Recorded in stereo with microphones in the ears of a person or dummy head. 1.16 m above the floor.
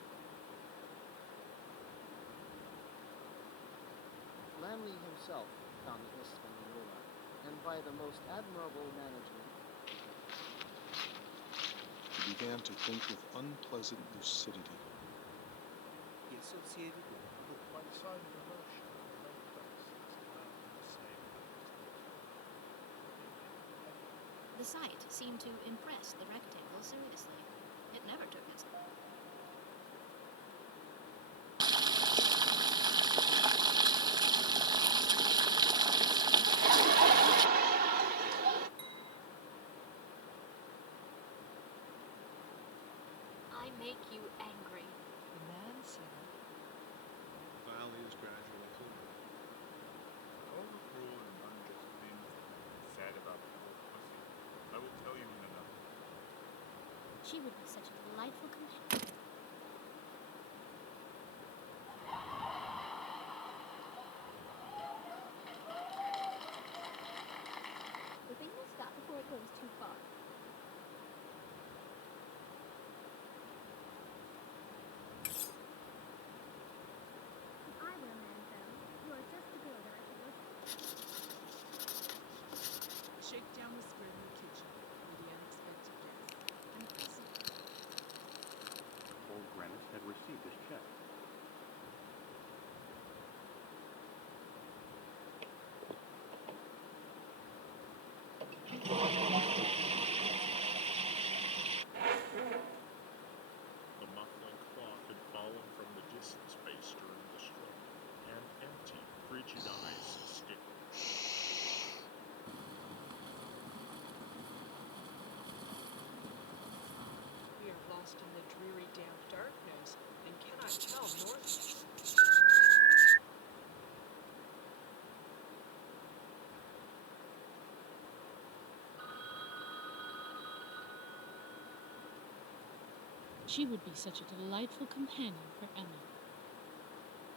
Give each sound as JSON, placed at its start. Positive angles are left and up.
{"t": 4.6, "sound": "a man speaking", "side_deg": 15}
{"t": 9.9, "sound": "footsteps", "side_deg": 65}
{"t": 12.2, "sound": "a man speaking", "side_deg": 40}
{"t": 16.3, "sound": "a man speaking", "side_deg": -55}
{"t": 17.7, "sound": "a man speaking", "side_deg": 15}
{"t": 24.5, "sound": "a woman speaking", "side_deg": -80}
{"t": 28.7, "sound": "a piano", "side_deg": -40}
{"t": 31.6, "sound": "boiling", "side_deg": -25}
{"t": 36.5, "sound": "laughter", "side_deg": -50}
{"t": 38.8, "sound": "a clink", "side_deg": -30}
{"t": 43.5, "sound": "a woman speaking", "side_deg": 0}
{"t": 45.3, "sound": "a woman speaking", "side_deg": -5}
{"t": 47.6, "sound": "a man speaking", "side_deg": -55}
{"t": 50.4, "sound": "a man speaking", "side_deg": 85}
{"t": 57.2, "sound": "a woman speaking", "side_deg": 55}
{"t": 58.9, "sound": "a door slam", "side_deg": -50}
{"t": 61.9, "sound": "laughter", "side_deg": 0}
{"t": 68.3, "sound": "a woman speaking", "side_deg": 15}
{"t": 75.2, "sound": "cutlery clinking", "side_deg": 25}
{"t": 77.7, "sound": "a woman speaking", "side_deg": 15}
{"t": 80.6, "sound": "writing", "side_deg": 75}
{"t": 83.2, "sound": "a woman speaking", "side_deg": -60}
{"t": 86.3, "sound": "crushing", "side_deg": 55}
{"t": 89.3, "sound": "a man speaking", "side_deg": 10}
{"t": 95.4, "sound": "a toilet flushing", "side_deg": -35}
{"t": 101.9, "sound": "a squeak", "side_deg": -45}
{"t": 104.0, "sound": "a man speaking", "side_deg": 40}
{"t": 109.6, "sound": "snoring", "side_deg": 20}
{"t": 112.5, "sound": "boiling", "side_deg": -25}
{"t": 117.6, "sound": "a woman speaking", "side_deg": 75}
{"t": 120.6, "sound": "writing", "side_deg": -30}
{"t": 122.2, "sound": "an alarm", "side_deg": -50}
{"t": 129.0, "sound": "a phone ringing", "side_deg": -85}
{"t": 133.5, "sound": "a woman speaking", "side_deg": -25}